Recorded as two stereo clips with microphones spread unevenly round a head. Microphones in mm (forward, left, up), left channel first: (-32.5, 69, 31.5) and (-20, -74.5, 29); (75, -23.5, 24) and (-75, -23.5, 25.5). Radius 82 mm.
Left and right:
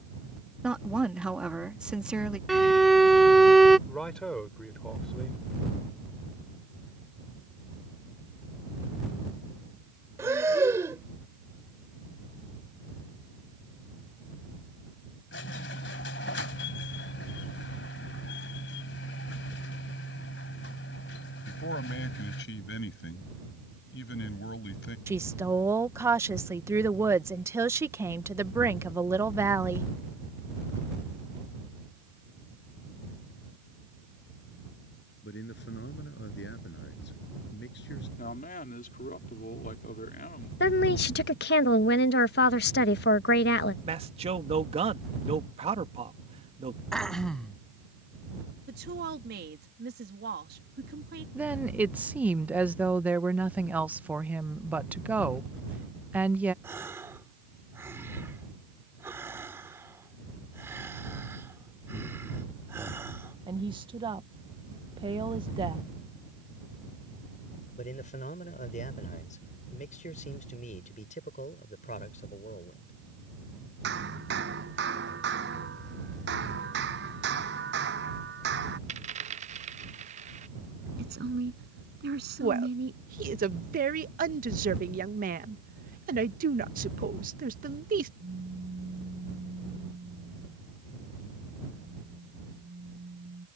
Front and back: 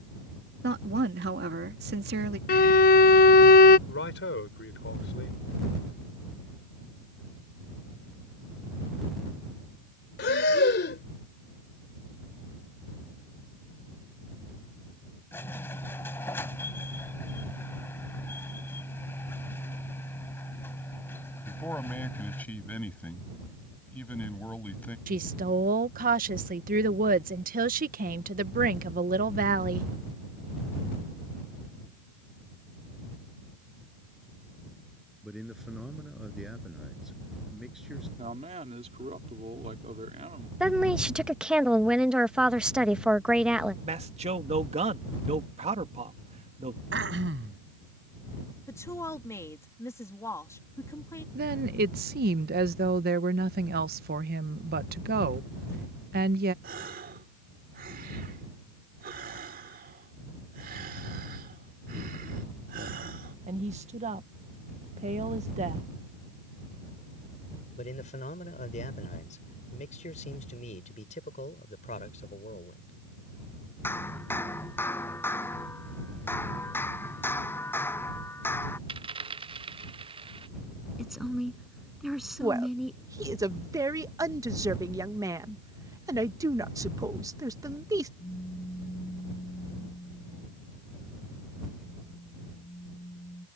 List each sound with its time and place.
0.6 s a woman speaking: 170° right
2.5 s a violin: 5° left
3.9 s a man speaking: 10° left
10.2 s breathing: 10° right
15.3 s a squeak: 75° left
21.4 s a man speaking: 80° left
25.1 s a woman speaking: 155° right
35.2 s a man speaking: 90° left
38.2 s a man speaking: 125° left
40.6 s a woman speaking: 95° left
43.9 s a man speaking: 135° right
46.9 s throat clearing: straight behind
48.7 s a woman speaking: 70° right
51.4 s a woman speaking: 165° right
56.6 s a gasp: 160° right
63.5 s a woman speaking: 140° right
67.8 s a man speaking: 50° left
73.8 s hammering: 75° right
78.9 s a dropped coin: 125° right
81.0 s a woman speaking: 90° right
82.4 s a woman speaking: 110° right
88.2 s a pop: 65° right